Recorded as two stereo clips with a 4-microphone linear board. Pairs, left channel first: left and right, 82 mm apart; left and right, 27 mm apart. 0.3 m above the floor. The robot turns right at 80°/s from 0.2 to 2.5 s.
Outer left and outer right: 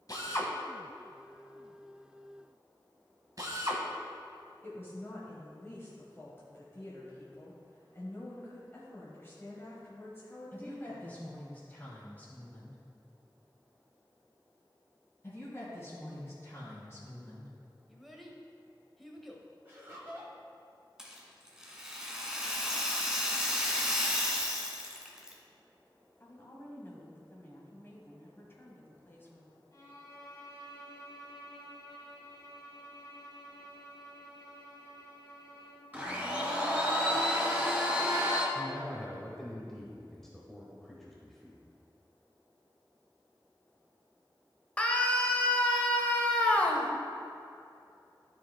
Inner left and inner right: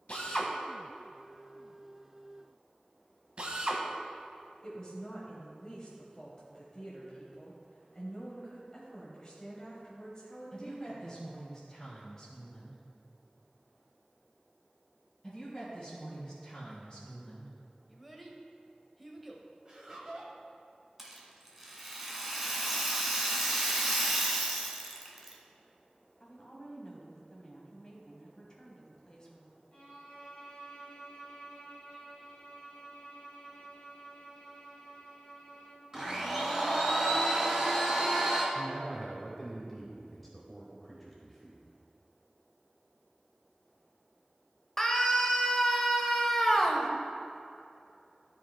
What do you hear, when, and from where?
0.1 s a drill: 50° left (ahead or behind), 1.3 m; by 3.8 s 45° right (ahead or behind), 1.3 m
4.6 s a woman speaking: 30° left (ahead or behind), 1.4 m
10.5 s a woman speaking: 20° left (ahead or behind), 1.9 m
15.2 s a woman speaking: 35° left (ahead or behind), 2 m
17.9 s a child speaking: centre (ahead or behind), 0.9 m
19.6 s laughter: 30° right (ahead or behind), 1.3 m
21.0 s a rattle: 5° right (ahead or behind), 1.2 m
26.2 s a woman speaking: 30° left (ahead or behind), 1.6 m
29.7 s a violin: 45° left (ahead or behind), 2.5 m
35.9 s a blender: 20° right (ahead or behind), 2.5 m
38.5 s a man speaking: 5° left (ahead or behind), 1.1 m
44.8 s a scream: 15° left (ahead or behind), 1.0 m